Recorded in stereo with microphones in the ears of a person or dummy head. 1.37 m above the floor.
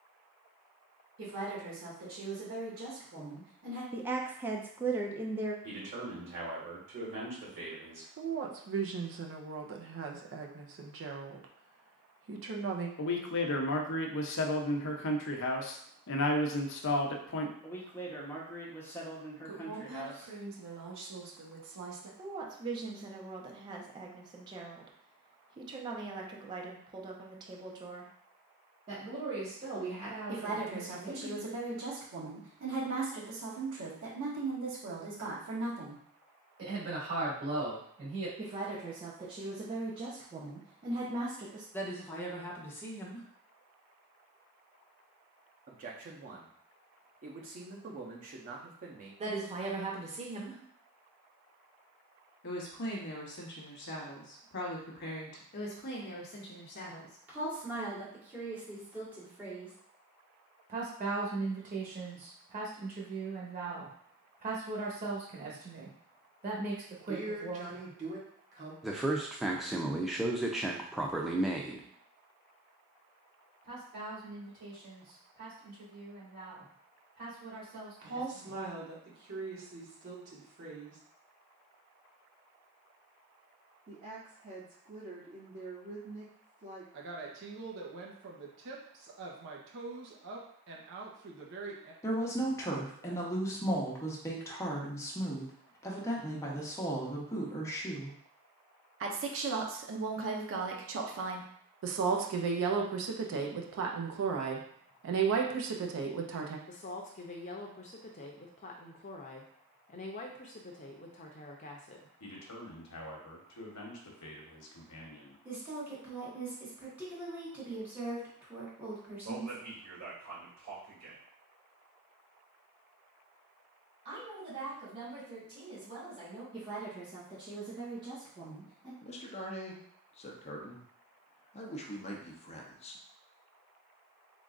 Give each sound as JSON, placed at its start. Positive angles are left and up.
{"t": 1.2, "sound": "a woman speaking", "side_deg": -65, "distance_m": 2.5}
{"t": 3.9, "sound": "a woman speaking", "side_deg": -10, "distance_m": 0.6}
{"t": 5.6, "sound": "a man speaking", "side_deg": -50, "distance_m": 1.9}
{"t": 8.2, "sound": "a woman speaking", "side_deg": -65, "distance_m": 0.7}
{"t": 13.0, "sound": "a man speaking", "side_deg": 65, "distance_m": 0.7}
{"t": 17.6, "sound": "a man speaking", "side_deg": 10, "distance_m": 1.0}
{"t": 19.4, "sound": "a woman speaking", "side_deg": -80, "distance_m": 1.2}
{"t": 22.2, "sound": "a woman speaking", "side_deg": -25, "distance_m": 0.8}
{"t": 28.9, "sound": "a woman speaking", "side_deg": -30, "distance_m": 1.5}
{"t": 30.3, "sound": "a woman speaking", "side_deg": -70, "distance_m": 1.8}
{"t": 36.6, "sound": "a man speaking", "side_deg": -60, "distance_m": 2.5}
{"t": 38.4, "sound": "a woman speaking", "side_deg": -25, "distance_m": 0.7}
{"t": 41.7, "sound": "a woman speaking", "side_deg": 10, "distance_m": 1.0}
{"t": 45.7, "sound": "a man speaking", "side_deg": -40, "distance_m": 0.8}
{"t": 49.2, "sound": "a woman speaking", "side_deg": -30, "distance_m": 0.9}
{"t": 52.4, "sound": "a woman speaking", "side_deg": 55, "distance_m": 1.0}
{"t": 55.5, "sound": "a woman speaking", "side_deg": 45, "distance_m": 0.8}
{"t": 57.3, "sound": "a woman speaking", "side_deg": -10, "distance_m": 1.7}
{"t": 60.7, "sound": "a woman speaking", "side_deg": -40, "distance_m": 1.2}
{"t": 67.1, "sound": "a man speaking", "side_deg": -40, "distance_m": 1.5}
{"t": 68.8, "sound": "a man speaking", "side_deg": 0, "distance_m": 0.5}
{"t": 73.6, "sound": "a woman speaking", "side_deg": -80, "distance_m": 2.5}
{"t": 78.0, "sound": "a woman speaking", "side_deg": -60, "distance_m": 1.7}
{"t": 83.9, "sound": "a woman speaking", "side_deg": -40, "distance_m": 2.0}
{"t": 86.9, "sound": "a woman speaking", "side_deg": -65, "distance_m": 1.0}
{"t": 92.0, "sound": "a woman speaking", "side_deg": 15, "distance_m": 0.9}
{"t": 99.0, "sound": "a woman speaking", "side_deg": -60, "distance_m": 0.8}
{"t": 101.8, "sound": "a woman speaking", "side_deg": -70, "distance_m": 0.8}
{"t": 106.7, "sound": "a woman speaking", "side_deg": 35, "distance_m": 0.6}
{"t": 112.2, "sound": "a man speaking", "side_deg": 80, "distance_m": 1.1}
{"t": 115.5, "sound": "a woman speaking", "side_deg": -10, "distance_m": 1.8}
{"t": 119.2, "sound": "a man speaking", "side_deg": -85, "distance_m": 2.5}
{"t": 124.0, "sound": "a woman speaking", "side_deg": -35, "distance_m": 2.5}
{"t": 126.5, "sound": "a woman speaking", "side_deg": -25, "distance_m": 1.1}
{"t": 129.0, "sound": "a man speaking", "side_deg": 30, "distance_m": 0.7}